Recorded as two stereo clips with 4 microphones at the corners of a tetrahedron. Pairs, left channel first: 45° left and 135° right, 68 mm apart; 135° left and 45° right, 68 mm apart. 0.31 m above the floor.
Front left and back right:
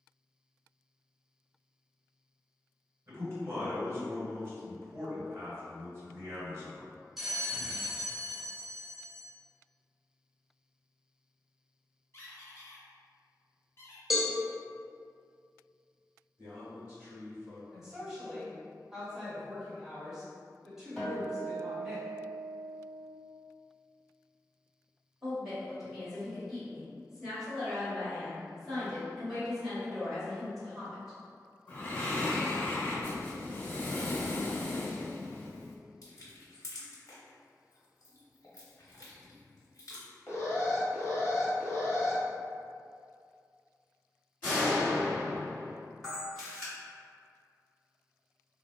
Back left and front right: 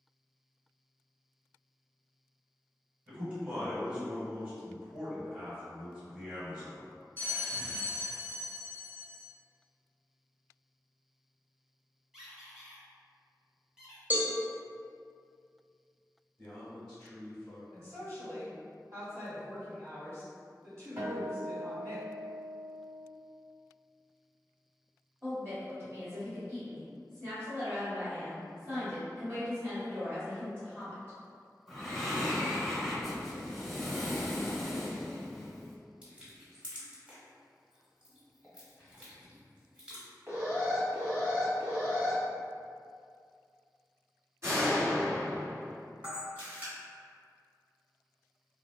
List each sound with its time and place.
3.1 s a man speaking: 110° right, 1.5 m
7.2 s a bell: 145° left, 0.6 m
12.1 s a squeak: 30° left, 0.7 m
14.1 s a cowbell: 50° right, 0.6 m
16.4 s a man speaking: 150° right, 0.9 m
17.7 s a woman speaking: 55° right, 1.5 m
21.0 s a guitar: 40° right, 1.8 m
25.2 s a woman speaking: 45° right, 1.8 m
31.7 s breathing: 50° left, 0.6 m
36.0 s crushing: 25° left, 1.2 m
40.3 s an alarm: 5° left, 0.9 m
44.4 s a door slam: 25° right, 1.5 m
46.0 s a camera shutter: 25° right, 1.6 m